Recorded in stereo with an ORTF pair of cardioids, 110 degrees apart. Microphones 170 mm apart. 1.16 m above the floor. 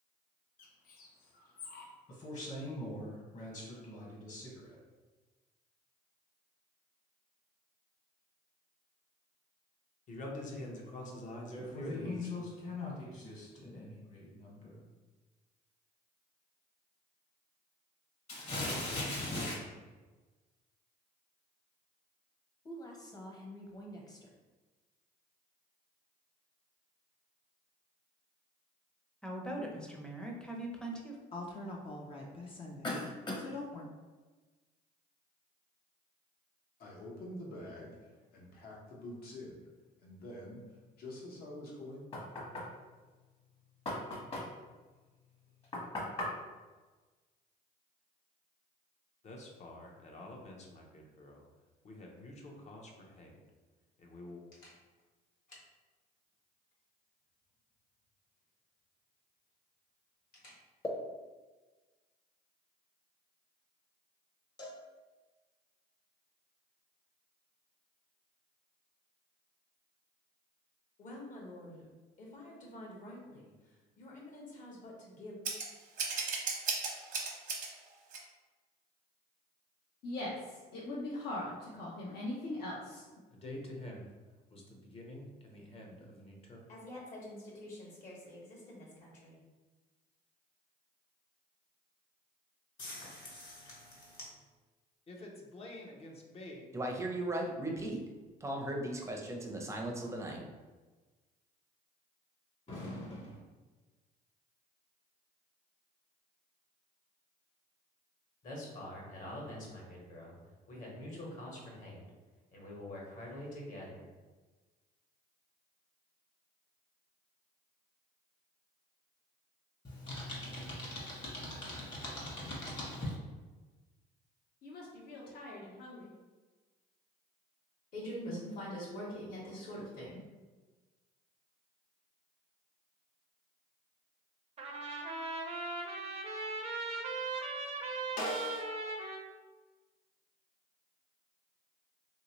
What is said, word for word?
Before saying more, Ransford lighted a cigarette. He rubbed his hands across his eyes. Therefore the angels cannot exist in any great number. Who last saw Henry Poindexter? How about it, Mister Merrick? Have you plenty of... I'll turn up all right by Sunday, so don't worry. I opened the bag and packed the boots in, and then, just as I was going... Thus far, at all events, my good girl, we have mutual cause for hate, and we will... Well, my lord, if I have divined rightly, your eminence has but to give... Yes, it would be hard to call him anything else. A day to him was the beginning and the end of an eternity. As yet such institutions scarcely exist in this country. If it's Blaine against Babe... Do I hear you right? Repeat. Tom heard these questions in the silence of the night. Thus far, at all events, my good girl, we have mutual cause for hate, and we will work heartily together. You must be real tired and hungry. Adrian doesn't find us working at this sort of thing.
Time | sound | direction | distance
0.6 | a bird | 60° left | 0.7 m
2.1 | a man speaking | 45° left | 1.6 m
10.1 | a man speaking | 50° left | 0.9 m
11.5 | a man speaking | 45° left | 1.6 m
18.3 | crumpling | 45° left | 1.6 m
22.6 | a woman speaking | 20° left | 0.9 m
29.2 | a woman speaking | 5° left | 0.6 m
31.3 | a woman speaking | 35° left | 0.5 m
32.8 | a cough | 25° left | 0.9 m
36.8 | a man speaking | 65° left | 1.1 m
42.1 | knocking | 35° left | 1.2 m
49.2 | a man speaking | 45° left | 0.8 m
54.5 | a camera shutter | 50° left | 1.2 m
60.8 | a pop | 20° left | 0.8 m
64.6 | a cowbell | 25° left | 0.6 m
71.0 | a woman speaking | 50° left | 1.2 m
75.5 | scissors | 55° right | 0.8 m
80.0 | a woman speaking | 65° left | 0.8 m
83.3 | a man speaking | 35° left | 0.8 m
86.7 | a woman speaking | 50° left | 1.2 m
92.8 | frying | 60° left | 1.5 m
95.1 | a woman speaking | 35° left | 0.7 m
96.7 | a man speaking | 15° right | 0.6 m
102.7 | an explosion | 35° left | 1.3 m
108.4 | a man speaking | 50° left | 1.3 m
119.8 | typing on a keyboard | 30° left | 1.2 m
124.6 | a woman speaking | 65° left | 1.1 m
127.9 | a woman speaking | 50° left | 1.3 m
134.6 | a trumpet | 35° right | 0.6 m
138.2 | a snare drum | 55° left | 0.7 m